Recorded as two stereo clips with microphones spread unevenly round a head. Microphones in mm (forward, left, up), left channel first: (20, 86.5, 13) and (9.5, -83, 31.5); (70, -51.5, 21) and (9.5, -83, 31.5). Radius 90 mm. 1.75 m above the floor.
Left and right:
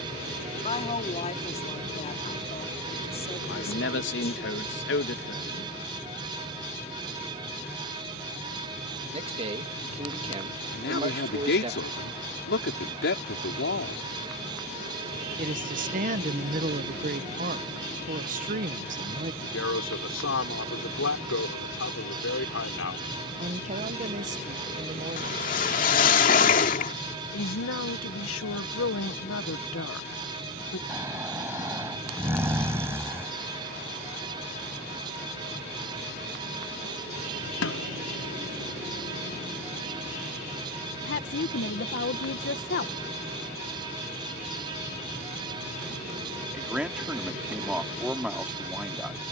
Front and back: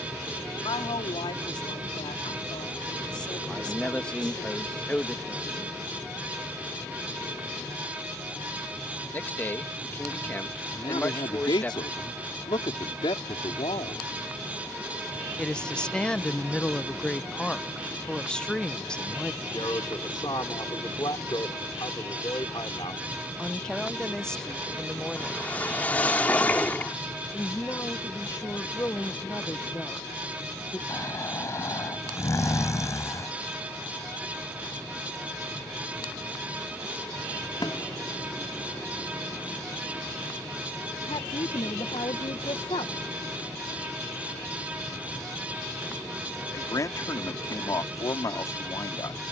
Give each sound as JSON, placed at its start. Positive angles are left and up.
{"t": 0.6, "sound": "a woman speaking", "azimuth_deg": 30}
{"t": 3.5, "sound": "a man speaking", "azimuth_deg": 115}
{"t": 9.1, "sound": "a man speaking", "azimuth_deg": -35}
{"t": 10.7, "sound": "a man speaking", "azimuth_deg": 60}
{"t": 15.4, "sound": "a woman speaking", "azimuth_deg": -55}
{"t": 19.4, "sound": "a man speaking", "azimuth_deg": 85}
{"t": 23.4, "sound": "a woman speaking", "azimuth_deg": -60}
{"t": 25.2, "sound": "a whoosh", "azimuth_deg": 110}
{"t": 27.3, "sound": "a woman speaking", "azimuth_deg": 100}
{"t": 30.9, "sound": "snoring", "azimuth_deg": -15}
{"t": 37.6, "sound": "a snare drum", "azimuth_deg": 90}
{"t": 41.0, "sound": "a woman speaking", "azimuth_deg": 60}
{"t": 46.5, "sound": "a man speaking", "azimuth_deg": -10}